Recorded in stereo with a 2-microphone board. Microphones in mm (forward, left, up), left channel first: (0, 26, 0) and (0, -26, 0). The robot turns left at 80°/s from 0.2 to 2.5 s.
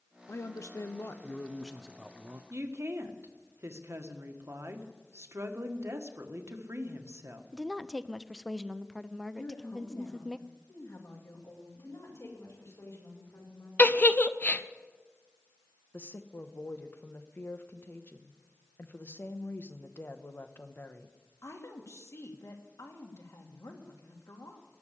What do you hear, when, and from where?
0.3 s a man speaking: 120° left, 0.7 m; by 2.4 s 50° right, 0.7 m
2.5 s a woman speaking: 60° right (ahead or behind), 1.5 m
7.5 s a woman speaking: 5° right (ahead or behind), 0.5 m
9.4 s a woman speaking: 60° left (ahead or behind), 2.5 m
11.7 s a woman speaking: 80° left, 7 m
13.8 s a giggle: 35° left (ahead or behind), 0.6 m
15.9 s a woman speaking: 45° left (ahead or behind), 1.1 m
21.4 s a woman speaking: 85° left, 2.5 m